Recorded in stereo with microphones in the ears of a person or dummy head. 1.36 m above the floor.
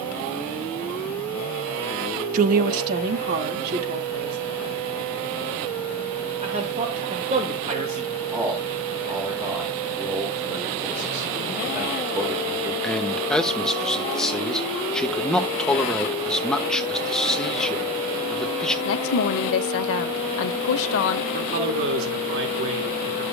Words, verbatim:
Julia was studying hard, she told us. I had fun, had fun with piracy. All. All are gone. The old familiar faces. And as Mistress of the Seas, she could not tolerate as much as the seizure of a bishop. Next morning they set out and pushed on. Her father rose in a bright rain.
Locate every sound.
2.3 s a woman speaking: 45° right (ahead or behind), 0.8 m; by 4.4 s 60° right (ahead or behind), 3 m
6.4 s a man speaking: 35° right (ahead or behind), 1.9 m
8.3 s a man speaking: 15° right (ahead or behind), 2.5 m
12.8 s a man speaking: centre (ahead or behind), 1.3 m
18.9 s a woman speaking: 75° left (ahead or behind), 1.1 m
21.3 s a man speaking: 70° right (ahead or behind), 2.5 m